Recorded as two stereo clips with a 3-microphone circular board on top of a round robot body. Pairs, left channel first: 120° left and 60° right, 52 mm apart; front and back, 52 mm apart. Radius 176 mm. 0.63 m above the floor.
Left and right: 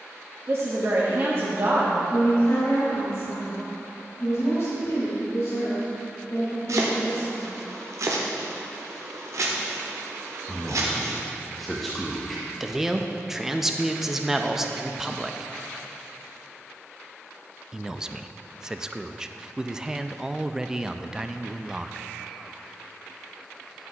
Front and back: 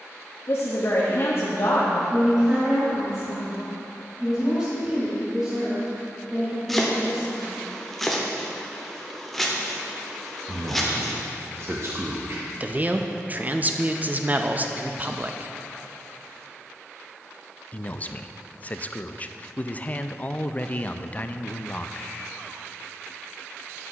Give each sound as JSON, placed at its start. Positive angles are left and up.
{"t": 0.5, "sound": "a woman speaking", "azimuth_deg": -25, "distance_m": 1.3}
{"t": 2.1, "sound": "a woman speaking", "azimuth_deg": 105, "distance_m": 3.0}
{"t": 6.7, "sound": "chopping", "azimuth_deg": -85, "distance_m": 0.8}
{"t": 10.5, "sound": "a man speaking", "azimuth_deg": -150, "distance_m": 1.0}
{"t": 12.6, "sound": "a man speaking", "azimuth_deg": -140, "distance_m": 0.7}
{"t": 17.7, "sound": "a man speaking", "azimuth_deg": 5, "distance_m": 0.6}